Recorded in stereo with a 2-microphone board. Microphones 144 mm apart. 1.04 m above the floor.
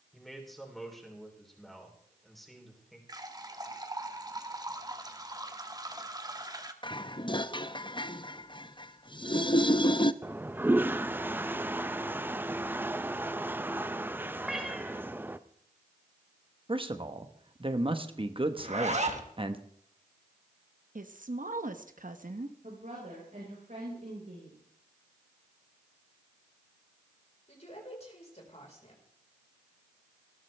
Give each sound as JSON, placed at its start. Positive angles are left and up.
{"t": 0.1, "sound": "a man speaking", "side_deg": 0, "distance_m": 3.5}
{"t": 3.1, "sound": "a running tap", "side_deg": -25, "distance_m": 1.1}
{"t": 6.8, "sound": "dishes clattering", "side_deg": 35, "distance_m": 0.5}
{"t": 10.2, "sound": "a toilet flushing", "side_deg": -15, "distance_m": 0.5}
{"t": 14.4, "sound": "a cat meowing", "side_deg": 0, "distance_m": 1.8}
{"t": 16.7, "sound": "a man speaking", "side_deg": -40, "distance_m": 1.2}
{"t": 18.6, "sound": "a zipper", "side_deg": -50, "distance_m": 1.6}
{"t": 20.9, "sound": "a woman speaking", "side_deg": -70, "distance_m": 1.0}
{"t": 22.6, "sound": "a woman speaking", "side_deg": -60, "distance_m": 5.0}
{"t": 27.5, "sound": "a woman speaking", "side_deg": 50, "distance_m": 4.5}